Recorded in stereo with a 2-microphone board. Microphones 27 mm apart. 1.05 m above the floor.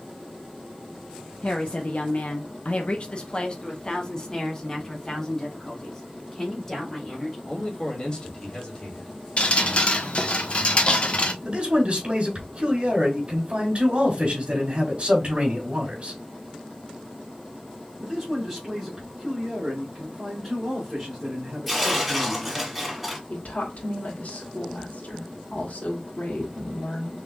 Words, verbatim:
Harry, said the young man, I have reached this place through a thousand snares and after a thousand difficulties. Can you doubt my energy? Only for an instant he hesitated. But this one displays a peculiarity confined to all fishes that inhabit subterranean waters. But this one displays a peculiarity confined to all fishes that inhabit subterranean waters. He talked to me like a schoolmaster, also grave and learned.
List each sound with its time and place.
1.4 s a woman speaking: 50° left (ahead or behind), 0.8 m; by 7.3 s 10° left (ahead or behind), 3.5 m
7.5 s a man speaking: 30° left (ahead or behind), 2.0 m
9.4 s dripping: 45° left (ahead or behind), 0.9 m
11.4 s a man speaking: 45° right (ahead or behind), 2.5 m
18.0 s a man speaking: 5° left (ahead or behind), 2.5 m
21.7 s tearing paper: centre (ahead or behind), 1.5 m
23.3 s a woman speaking: 65° left (ahead or behind), 2.0 m